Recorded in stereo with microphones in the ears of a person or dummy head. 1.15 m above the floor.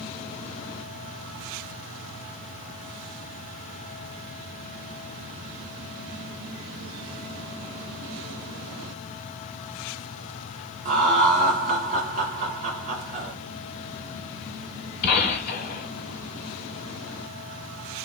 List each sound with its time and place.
10.8 s laughter: 35° right (ahead or behind), 0.7 m
15.0 s a gunshot: 55° left (ahead or behind), 2.5 m